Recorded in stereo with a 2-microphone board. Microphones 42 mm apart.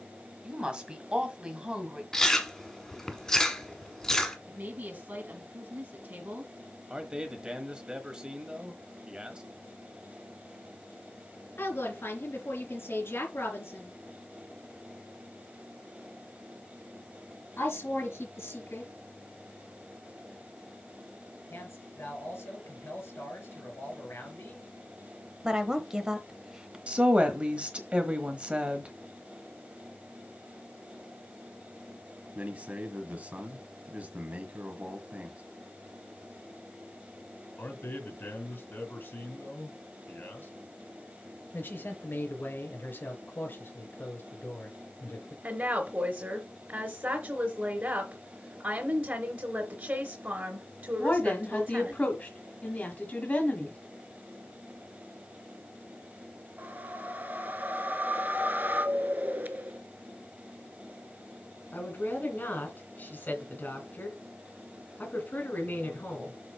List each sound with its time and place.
0.4 s a woman speaking: 20° right (ahead or behind), 1.5 m
2.1 s chewing: 15° left (ahead or behind), 1.3 m
4.5 s a woman speaking: 50° right (ahead or behind), 2.5 m
6.9 s a man speaking: 20° right (ahead or behind), 1.2 m
11.6 s a woman speaking: 65° left (ahead or behind), 3 m
17.6 s a woman speaking: 75° left (ahead or behind), 4.5 m
21.5 s a man speaking: 75° left (ahead or behind), 4.5 m
25.4 s a woman speaking: 15° right (ahead or behind), 0.9 m
26.9 s a woman speaking: 25° right (ahead or behind), 1.3 m
32.4 s a man speaking: 35° right (ahead or behind), 1.5 m
37.6 s a man speaking: 55° left (ahead or behind), 2.5 m
41.5 s a man speaking: 55° left (ahead or behind), 3.5 m
45.4 s a woman speaking: 40° right (ahead or behind), 3 m
51.0 s a woman speaking: 35° left (ahead or behind), 1.9 m
56.6 s a whoosh: 45° right (ahead or behind), 0.6 m
61.7 s a woman speaking: 45° left (ahead or behind), 3.5 m